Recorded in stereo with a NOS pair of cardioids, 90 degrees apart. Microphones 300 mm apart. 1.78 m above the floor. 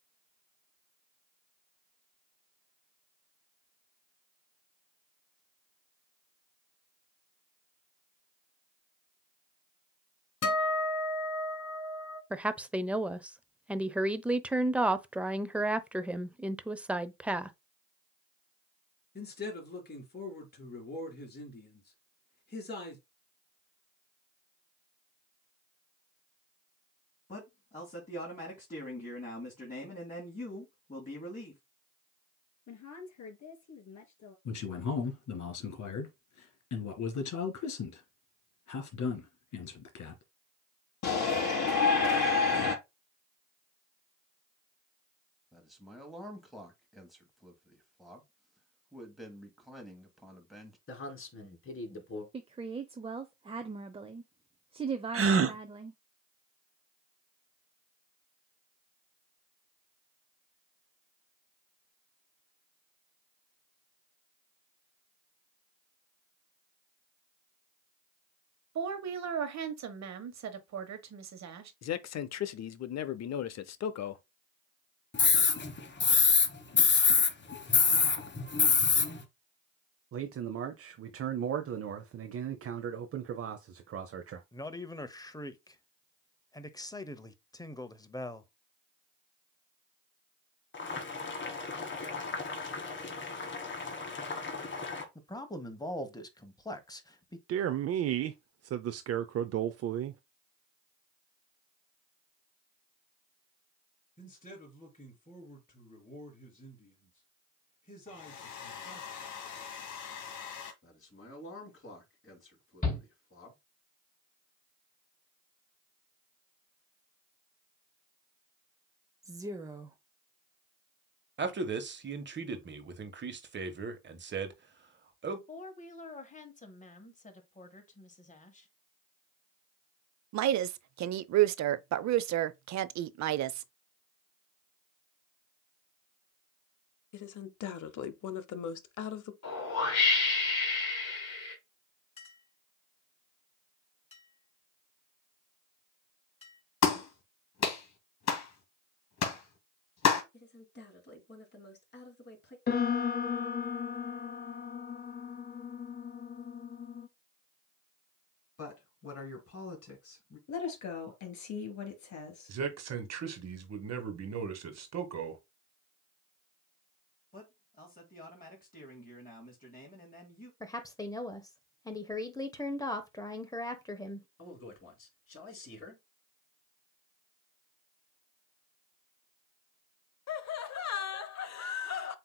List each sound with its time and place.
10.4 s a guitar: 55° left, 2 m
12.3 s a woman speaking: 5° right, 0.6 m
19.1 s a man speaking: 30° left, 2.5 m
27.3 s a man speaking: 25° left, 2 m
32.7 s a woman speaking: 60° left, 3.5 m
34.5 s a man speaking: 70° left, 2 m
41.0 s a shout: 60° left, 3.5 m
45.5 s a man speaking: straight ahead, 1.4 m
50.9 s a man speaking: 40° left, 2 m
52.3 s a woman speaking: 20° right, 0.6 m
55.1 s a gasp: 45° right, 1.1 m
68.8 s a woman speaking: 60° right, 1.3 m
71.8 s a man speaking: 60° left, 0.6 m
75.1 s a scream: 35° left, 1.4 m
80.1 s a man speaking: 45° right, 0.8 m
84.5 s a man speaking: 10° left, 0.8 m
90.7 s boiling: 35° left, 1.6 m
95.2 s a man speaking: 10° left, 1.2 m
97.5 s a man speaking: 55° right, 0.6 m
104.2 s a man speaking: 20° left, 4 m
108.1 s a hair dryer: 70° left, 1.6 m
110.8 s a man speaking: 40° left, 3.5 m
112.8 s a shout: 25° left, 4 m
119.2 s a woman speaking: 10° right, 0.8 m
121.4 s a man speaking: 35° right, 1.3 m
125.5 s a woman speaking: 25° left, 1.6 m
130.3 s a woman speaking: 60° right, 0.6 m
137.1 s a woman speaking: 70° left, 0.8 m
139.4 s a whoosh: 55° left, 3 m
142.2 s a clink: 20° left, 3.5 m
146.8 s a clap: 60° left, 2 m
150.3 s a woman speaking: 35° left, 2.5 m
152.7 s a piano: 30° left, 0.8 m
158.6 s a woman speaking: 50° left, 3 m
160.5 s a woman speaking: 65° left, 2.5 m
162.5 s a man speaking: 55° right, 1.5 m
167.3 s a man speaking: 30° left, 2 m
170.6 s a woman speaking: 10° left, 1.0 m
174.4 s a man speaking: 45° left, 3.5 m
180.3 s laughter: 55° left, 0.9 m